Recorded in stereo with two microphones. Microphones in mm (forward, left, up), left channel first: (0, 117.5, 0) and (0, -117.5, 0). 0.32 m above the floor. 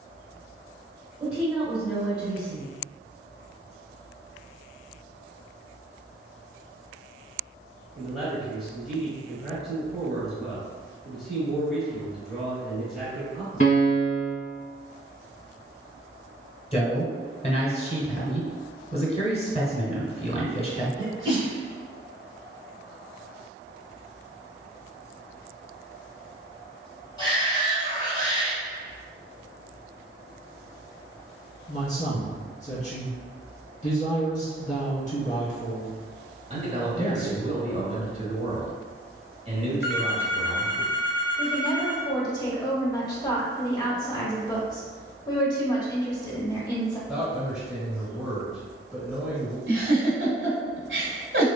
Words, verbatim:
Utina was nowhere to be seen. In the latter case, indeed, and perhaps in the former as well, it would seem more reasonable to draw an exactly opposite. Joe, the nice she tabby, was a curious specimen of feline fish tactics. My son, said she, desirest thou to ride forward? Undeveloped Yes. areas will be opened to the world. In new geologic realms, We could never afford to take over much thought for the outsides of books. We were too much interested in their inside. Without understanding the words, but knowing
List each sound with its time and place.
1.2 s a woman speaking: 5° right (ahead or behind), 1.4 m
8.0 s a man speaking: centre (ahead or behind), 1.3 m
13.6 s a piano: 35° left (ahead or behind), 1.7 m
16.7 s a man speaking: 25° left (ahead or behind), 1.0 m
21.0 s a sneeze: 25° right (ahead or behind), 1.4 m
27.2 s a shout: 20° left (ahead or behind), 1.5 m
31.7 s a man speaking: 35° left (ahead or behind), 2.0 m
36.5 s a man speaking: 25° right (ahead or behind), 1.1 m
39.8 s a phone ringing: 55° left (ahead or behind), 0.7 m
41.4 s a woman speaking: 20° left (ahead or behind), 1.0 m
47.1 s a man speaking: 5° right (ahead or behind), 1.3 m
49.7 s a giggle: 50° right (ahead or behind), 1.3 m